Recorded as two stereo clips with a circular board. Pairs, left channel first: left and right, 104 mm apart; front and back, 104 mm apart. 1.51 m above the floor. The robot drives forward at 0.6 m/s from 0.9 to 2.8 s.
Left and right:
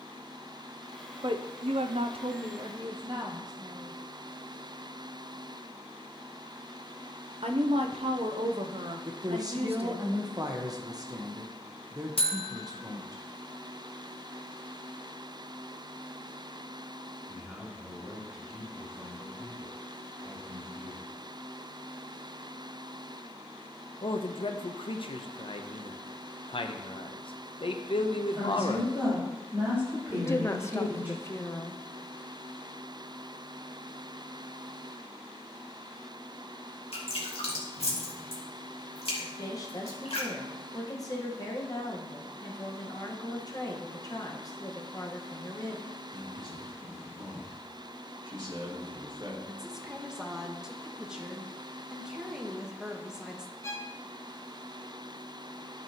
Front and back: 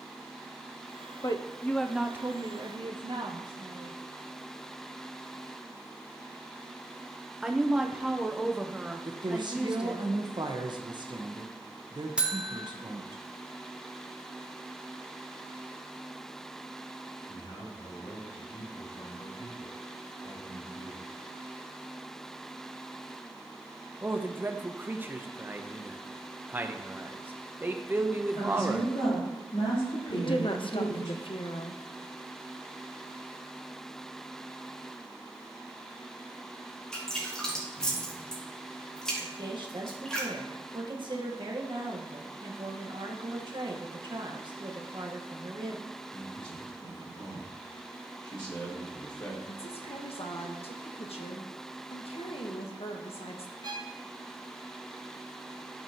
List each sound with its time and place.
1.2 s a woman speaking: 50° right, 0.6 m; by 4.0 s 140° right, 0.7 m
7.4 s a woman speaking: 100° right, 0.8 m
9.1 s a woman speaking: 140° right, 1.1 m
12.2 s a buzzer: 100° left, 0.6 m
17.3 s a man speaking: 10° right, 3.5 m
24.0 s a man speaking: 110° left, 0.7 m
28.4 s a woman speaking: 20° right, 3.5 m
30.1 s a woman speaking: 30° left, 0.7 m
36.9 s dripping: 85° left, 2 m
39.2 s a woman speaking: 145° left, 1.3 m
46.1 s a man speaking: 40° right, 2.5 m
49.5 s a woman speaking: 5° right, 1.3 m
53.6 s a violin: 145° left, 1.2 m